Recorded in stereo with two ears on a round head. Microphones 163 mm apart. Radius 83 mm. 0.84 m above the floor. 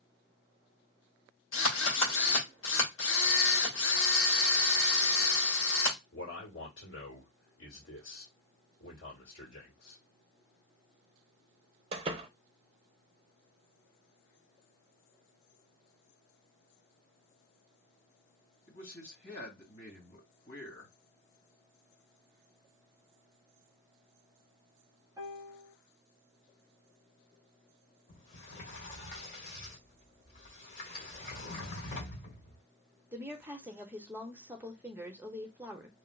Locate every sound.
1.5 s a drill: 70° left (ahead or behind), 1.5 m
6.1 s a man speaking: 75° left (ahead or behind), 2 m
11.9 s a door slam: 30° right (ahead or behind), 0.6 m
18.7 s a man speaking: 45° left (ahead or behind), 2.5 m
25.2 s a piano: 15° right (ahead or behind), 0.6 m
28.1 s a sliding door: 50° left (ahead or behind), 2.0 m
33.1 s a woman speaking: 10° right (ahead or behind), 0.7 m